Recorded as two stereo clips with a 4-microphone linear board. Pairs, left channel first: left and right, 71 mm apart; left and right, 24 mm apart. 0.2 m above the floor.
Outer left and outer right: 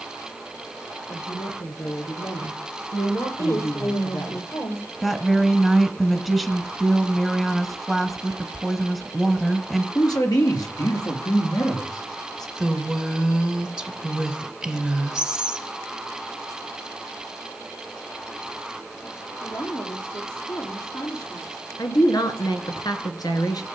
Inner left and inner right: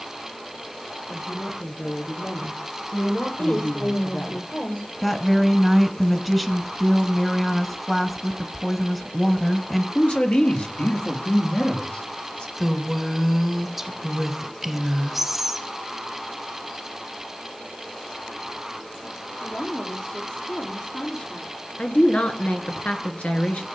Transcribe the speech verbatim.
That very night, the magician filled Mariana's flask with the poisonous water and Whose are these beautiful green meadows? The world within us. I do not make a path of gyration.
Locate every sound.
1.1 s a woman speaking: 75° left (ahead or behind), 6.5 m
3.4 s a woman speaking: 50° left (ahead or behind), 6 m
5.0 s a woman speaking: centre (ahead or behind), 1.7 m
9.9 s a man speaking: 60° left (ahead or behind), 4 m
12.6 s a woman speaking: centre (ahead or behind), 1.6 m
19.4 s a woman speaking: 60° left (ahead or behind), 5 m
21.8 s a woman speaking: 65° left (ahead or behind), 3 m